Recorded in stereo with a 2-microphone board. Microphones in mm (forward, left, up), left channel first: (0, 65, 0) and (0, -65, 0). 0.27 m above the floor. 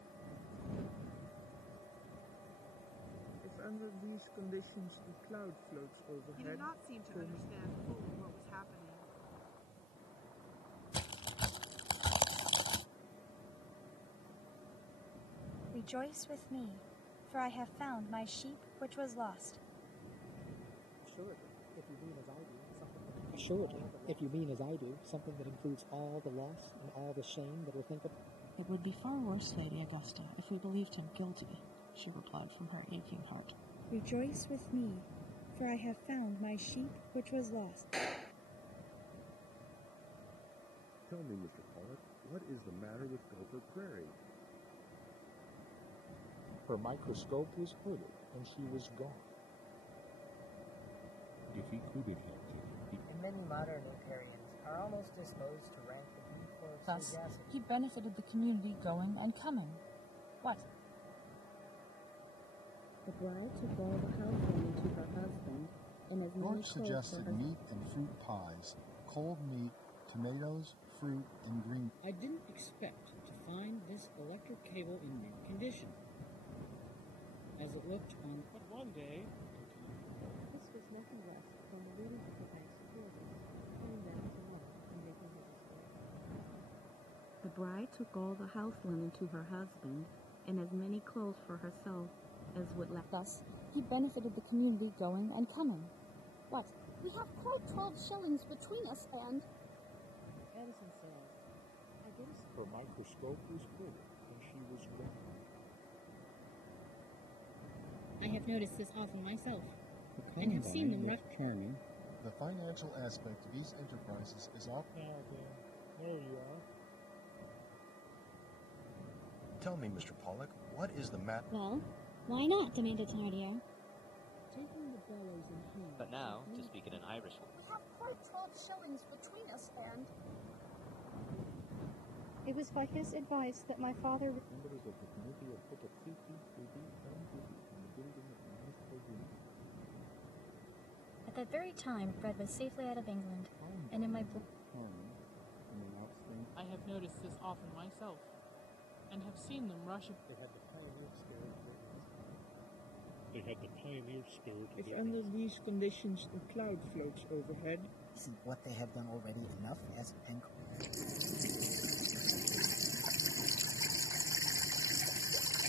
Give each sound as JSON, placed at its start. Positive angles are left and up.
{"t": 3.4, "sound": "a woman speaking", "side_deg": -25}
{"t": 6.4, "sound": "a woman speaking", "side_deg": -10}
{"t": 10.9, "sound": "a crack", "side_deg": 45}
{"t": 15.7, "sound": "a woman speaking", "side_deg": 5}
{"t": 21.0, "sound": "a man speaking", "side_deg": -45}
{"t": 23.3, "sound": "a man speaking", "side_deg": -50}
{"t": 28.6, "sound": "a woman speaking", "side_deg": -50}
{"t": 33.9, "sound": "a woman speaking", "side_deg": 75}
{"t": 37.9, "sound": "a clap", "side_deg": 5}
{"t": 41.1, "sound": "a man speaking", "side_deg": -20}
{"t": 46.7, "sound": "a man speaking", "side_deg": -45}
{"t": 51.5, "sound": "a man speaking", "side_deg": -65}
{"t": 53.1, "sound": "a man speaking", "side_deg": 25}
{"t": 56.9, "sound": "a woman speaking", "side_deg": -35}
{"t": 63.1, "sound": "a woman speaking", "side_deg": 35}
{"t": 66.4, "sound": "a man speaking", "side_deg": -40}
{"t": 72.0, "sound": "a man speaking", "side_deg": 65}
{"t": 78.5, "sound": "a man speaking", "side_deg": 0}
{"t": 80.5, "sound": "a woman speaking", "side_deg": -80}
{"t": 87.4, "sound": "a woman speaking", "side_deg": 10}
{"t": 93.1, "sound": "a woman speaking", "side_deg": -25}
{"t": 97.0, "sound": "a woman speaking", "side_deg": -30}
{"t": 100.5, "sound": "a woman speaking", "side_deg": -75}
{"t": 102.6, "sound": "a man speaking", "side_deg": -70}
{"t": 108.2, "sound": "a woman speaking", "side_deg": -65}
{"t": 110.2, "sound": "a man speaking", "side_deg": -75}
{"t": 112.2, "sound": "a man speaking", "side_deg": -35}
{"t": 114.9, "sound": "a man speaking", "side_deg": -70}
{"t": 119.6, "sound": "a man speaking", "side_deg": 5}
{"t": 121.5, "sound": "a woman speaking", "side_deg": -45}
{"t": 124.5, "sound": "a woman speaking", "side_deg": 45}
{"t": 126.0, "sound": "a man speaking", "side_deg": 5}
{"t": 127.6, "sound": "a woman speaking", "side_deg": -30}
{"t": 132.5, "sound": "a woman speaking", "side_deg": -65}
{"t": 134.5, "sound": "a man speaking", "side_deg": 10}
{"t": 141.3, "sound": "a woman speaking", "side_deg": 5}
{"t": 143.4, "sound": "a man speaking", "side_deg": -80}
{"t": 146.6, "sound": "a woman speaking", "side_deg": 0}
{"t": 150.3, "sound": "a man speaking", "side_deg": -30}
{"t": 153.3, "sound": "a man speaking", "side_deg": -80}
{"t": 154.8, "sound": "a woman speaking", "side_deg": 65}
{"t": 158.2, "sound": "a man speaking", "side_deg": 25}
{"t": 160.6, "sound": "a running tap", "side_deg": -25}